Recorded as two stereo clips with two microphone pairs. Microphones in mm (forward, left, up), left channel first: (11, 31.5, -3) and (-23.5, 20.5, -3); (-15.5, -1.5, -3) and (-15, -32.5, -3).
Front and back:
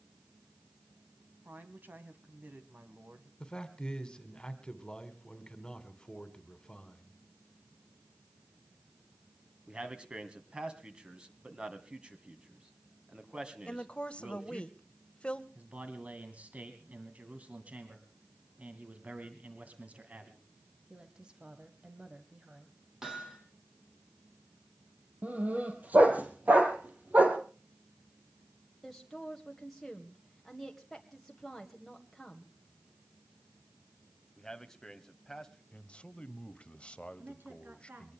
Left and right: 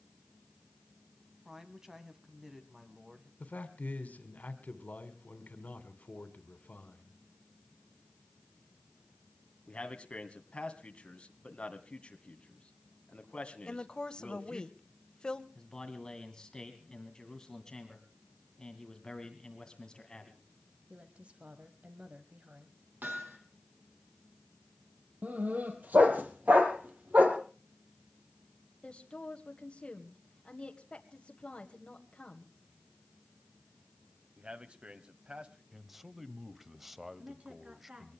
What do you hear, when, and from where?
1.4 s a woman speaking: 165° right, 2 m
3.4 s a man speaking: 80° left, 2 m
9.7 s a man speaking: 135° left, 2.5 m
13.7 s a woman speaking: 45° left, 1.2 m
15.6 s a man speaking: 155° left, 2.5 m
20.9 s a woman speaking: 115° right, 1.4 m
23.0 s hammering: 85° right, 5.5 m
25.2 s a dog barking: 120° right, 3.5 m
28.8 s a woman speaking: 95° left, 1.6 m
34.4 s a man speaking: 55° right, 1.6 m
35.7 s a man speaking: 15° right, 1.1 m
37.2 s a woman speaking: 140° right, 4 m